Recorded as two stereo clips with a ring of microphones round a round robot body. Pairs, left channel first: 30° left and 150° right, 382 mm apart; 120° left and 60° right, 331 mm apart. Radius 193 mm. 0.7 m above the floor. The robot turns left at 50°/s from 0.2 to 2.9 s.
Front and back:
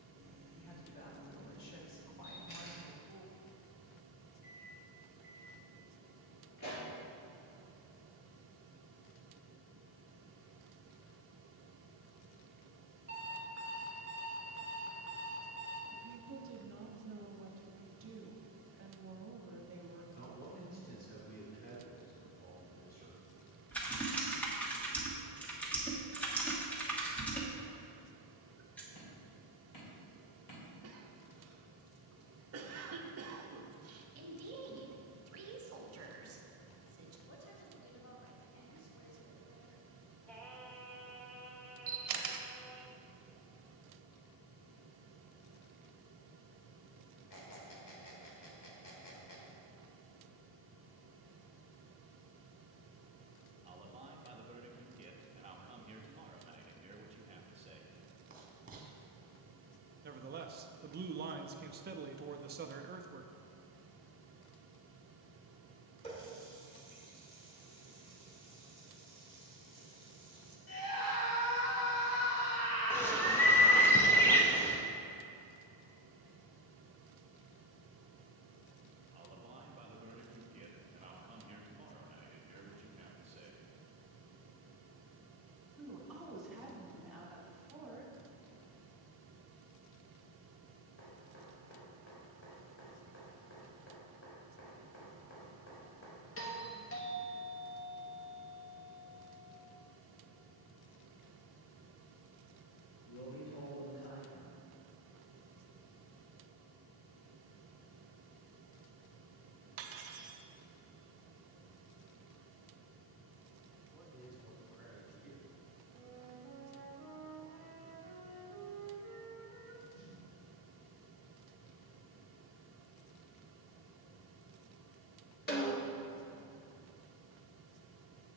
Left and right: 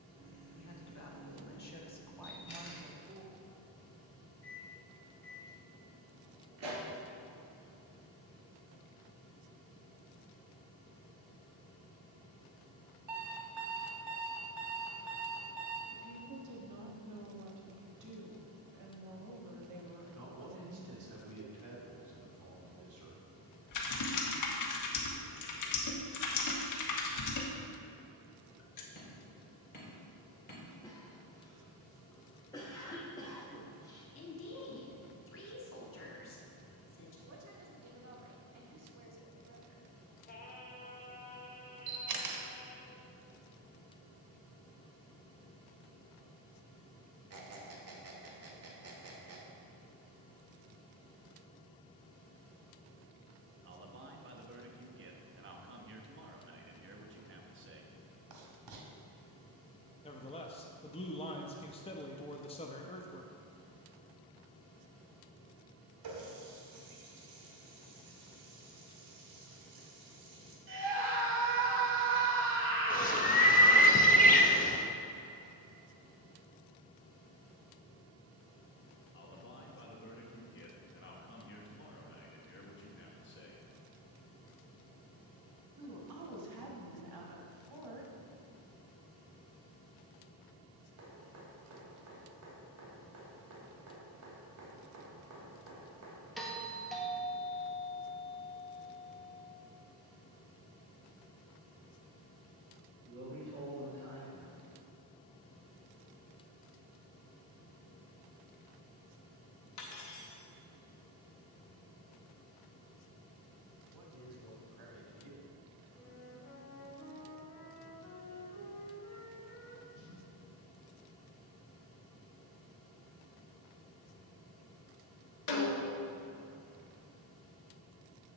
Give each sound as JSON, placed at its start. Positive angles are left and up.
{"t": 0.6, "sound": "a woman speaking", "azimuth_deg": 115, "distance_m": 1.5}
{"t": 2.2, "sound": "a camera shutter", "azimuth_deg": 85, "distance_m": 2.5}
{"t": 4.4, "sound": "a microwave", "azimuth_deg": 70, "distance_m": 3.0}
{"t": 6.6, "sound": "a pop", "azimuth_deg": -20, "distance_m": 3.0}
{"t": 13.1, "sound": "an alarm clock", "azimuth_deg": -75, "distance_m": 1.3}
{"t": 15.9, "sound": "a woman speaking", "azimuth_deg": -95, "distance_m": 1.1}
{"t": 20.1, "sound": "a man speaking", "azimuth_deg": -35, "distance_m": 2.5}
{"t": 23.7, "sound": "typing on a keyboard", "azimuth_deg": 115, "distance_m": 1.2}
{"t": 28.9, "sound": "hammering", "azimuth_deg": 60, "distance_m": 2.5}
{"t": 30.8, "sound": "a cough", "azimuth_deg": -165, "distance_m": 0.9}
{"t": 34.1, "sound": "a woman speaking", "azimuth_deg": 165, "distance_m": 1.3}
{"t": 37.3, "sound": "a woman speaking", "azimuth_deg": -20, "distance_m": 1.8}
{"t": 40.3, "sound": "singing", "azimuth_deg": 110, "distance_m": 1.1}
{"t": 41.9, "sound": "a camera shutter", "azimuth_deg": -105, "distance_m": 0.9}
{"t": 47.3, "sound": "a squeak", "azimuth_deg": -15, "distance_m": 1.5}
{"t": 53.6, "sound": "a man speaking", "azimuth_deg": -85, "distance_m": 0.9}
{"t": 58.3, "sound": "writing", "azimuth_deg": -80, "distance_m": 1.3}
{"t": 60.0, "sound": "a man speaking", "azimuth_deg": 175, "distance_m": 0.6}
{"t": 66.0, "sound": "a running tap", "azimuth_deg": -45, "distance_m": 1.7}
{"t": 70.7, "sound": "a scream", "azimuth_deg": -5, "distance_m": 2.0}
{"t": 72.9, "sound": "a bird", "azimuth_deg": 105, "distance_m": 0.7}
{"t": 79.1, "sound": "a man speaking", "azimuth_deg": 145, "distance_m": 1.0}
{"t": 85.8, "sound": "a woman speaking", "azimuth_deg": -60, "distance_m": 2.0}
{"t": 91.0, "sound": "dripping", "azimuth_deg": -25, "distance_m": 2.5}
{"t": 96.4, "sound": "a doorbell", "azimuth_deg": 30, "distance_m": 1.3}
{"t": 103.0, "sound": "a man speaking", "azimuth_deg": 0, "distance_m": 3.0}
{"t": 109.8, "sound": "cutlery clinking", "azimuth_deg": 165, "distance_m": 0.8}
{"t": 113.9, "sound": "a man speaking", "azimuth_deg": -60, "distance_m": 1.8}
{"t": 115.9, "sound": "a flute", "azimuth_deg": 165, "distance_m": 1.9}
{"t": 120.0, "sound": "a snare drum", "azimuth_deg": 75, "distance_m": 2.5}
{"t": 125.5, "sound": "a snare drum", "azimuth_deg": 95, "distance_m": 1.7}